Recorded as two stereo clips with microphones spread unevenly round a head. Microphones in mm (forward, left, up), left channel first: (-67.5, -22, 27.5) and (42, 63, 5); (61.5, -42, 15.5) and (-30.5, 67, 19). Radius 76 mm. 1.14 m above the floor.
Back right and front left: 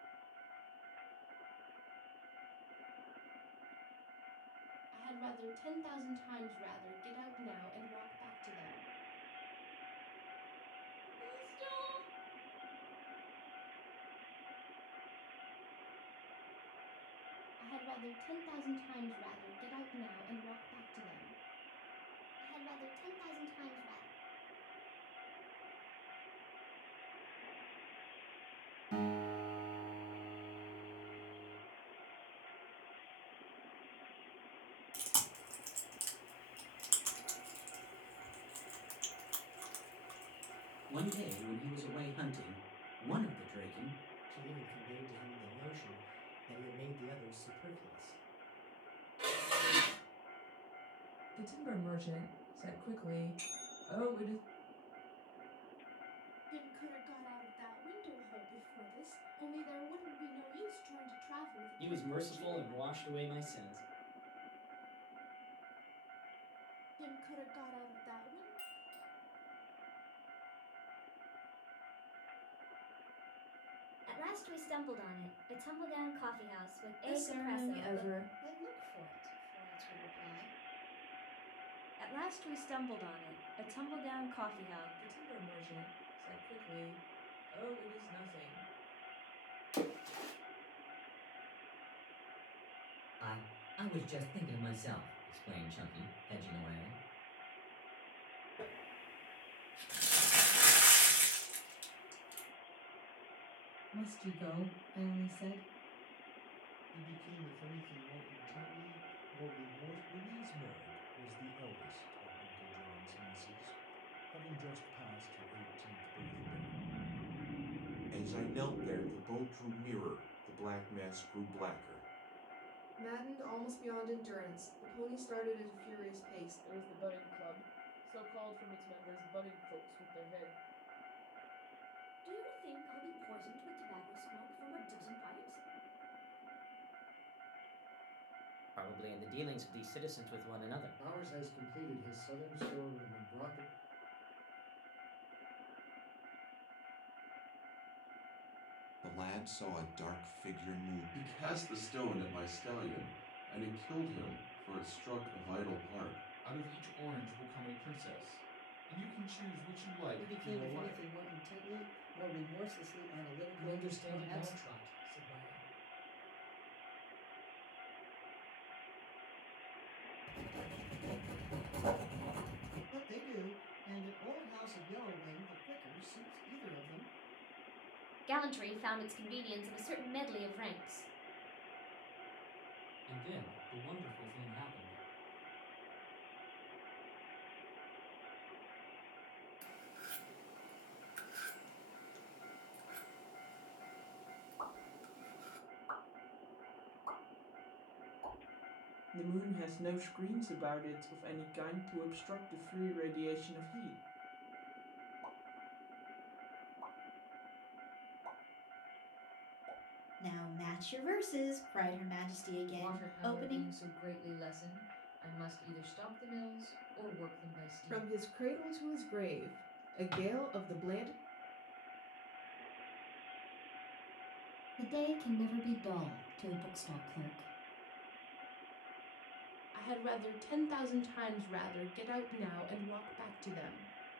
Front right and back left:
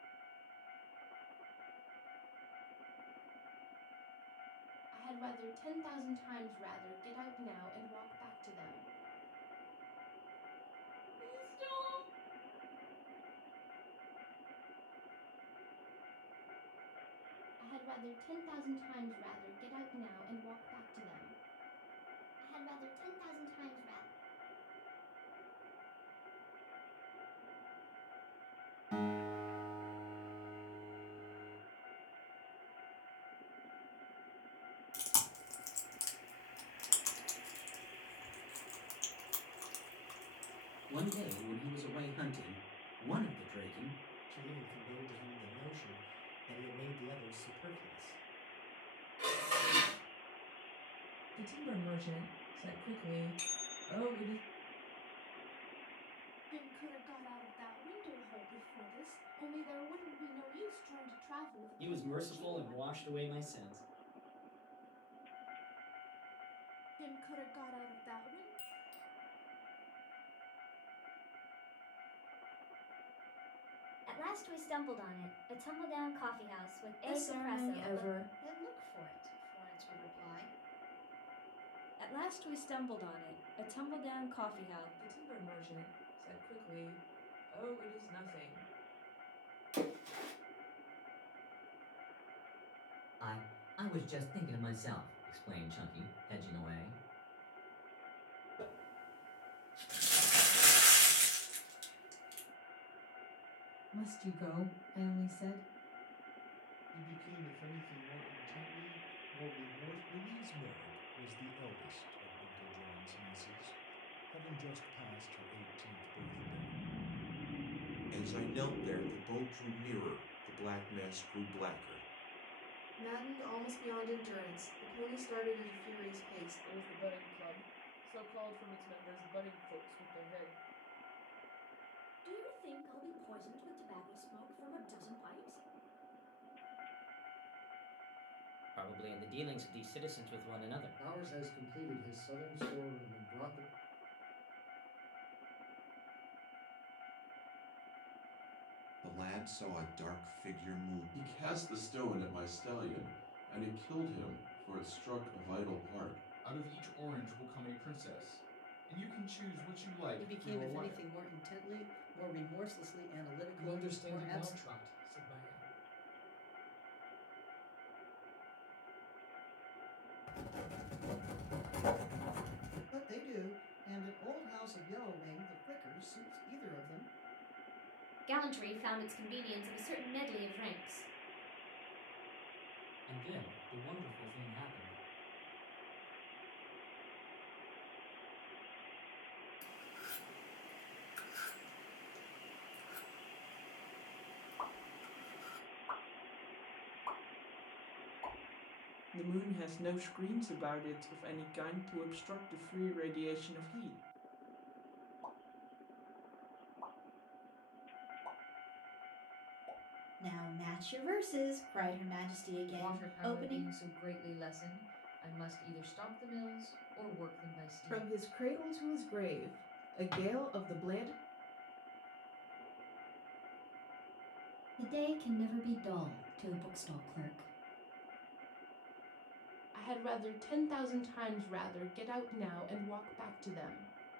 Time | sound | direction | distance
4.9 | a woman speaking | 60° left | 1.1 m
11.2 | crying | 55° left | 0.6 m
17.6 | a woman speaking | 170° left | 0.6 m
22.4 | a woman speaking | 100° left | 1.1 m
28.9 | a guitar | 50° left | 1.6 m
34.9 | chewing | straight ahead | 0.7 m
40.9 | a man speaking | 85° left | 1.4 m
44.3 | a man speaking | 10° right | 1.3 m
49.2 | dishes clattering | 90° left | 1.1 m
51.4 | a woman speaking | 145° left | 1.0 m
53.4 | a bell | 40° right | 0.9 m
56.5 | a woman speaking | 150° right | 1.0 m
61.8 | a man speaking | 90° left | 1.1 m
67.0 | a woman speaking | 10° left | 0.6 m
68.6 | a chime | 45° right | 1.0 m
74.1 | a woman speaking | 35° left | 1.6 m
77.0 | a woman speaking | 15° left | 1.8 m
78.4 | a woman speaking | 30° left | 1.6 m
82.0 | a woman speaking | 30° right | 0.5 m
85.0 | a woman speaking | 30° left | 1.7 m
89.7 | a splash | 150° left | 0.8 m
93.2 | a man speaking | 65° left | 1.2 m
98.6 | crumpling | 115° left | 1.0 m
103.9 | a woman speaking | 15° right | 1.5 m
106.9 | a man speaking | 10° left | 1.1 m
110.1 | a man speaking | 25° right | 0.5 m
116.2 | a whoosh | 10° left | 1.5 m
118.1 | a man speaking | 35° right | 0.7 m
123.0 | a woman speaking | 45° right | 0.8 m
126.7 | a woman speaking | 75° right | 0.5 m
132.2 | a woman speaking | 5° right | 1.2 m
138.8 | a man speaking | 90° left | 0.6 m
141.0 | a man speaking | 80° left | 1.2 m
142.6 | a snare drum | 35° left | 1.5 m
149.0 | a man speaking | 165° left | 0.5 m
151.1 | a man speaking | 115° left | 1.0 m
156.4 | a man speaking | 10° left | 1.7 m
160.2 | a man speaking | 30° right | 0.6 m
163.6 | a man speaking | straight ahead | 1.5 m
170.3 | writing | 10° right | 0.6 m
172.9 | a man speaking | 5° right | 1.6 m
178.3 | a woman speaking | 115° left | 0.8 m
183.1 | a man speaking | 85° left | 1.5 m
189.6 | cutlery clinking | 15° left | 0.5 m
194.6 | a pop | 25° left | 1.8 m
199.1 | a woman speaking | 35° left | 0.6 m
205.2 | a pop | 55° left | 1.0 m
210.2 | a woman speaking | straight behind | 0.7 m
212.7 | a woman speaking | 30° left | 1.7 m
217.9 | a woman speaking | 60° left | 0.8 m
220.1 | a drawer | 10° left | 1.0 m
224.8 | a woman speaking | 150° left | 0.6 m
229.7 | a woman speaking | 140° right | 0.6 m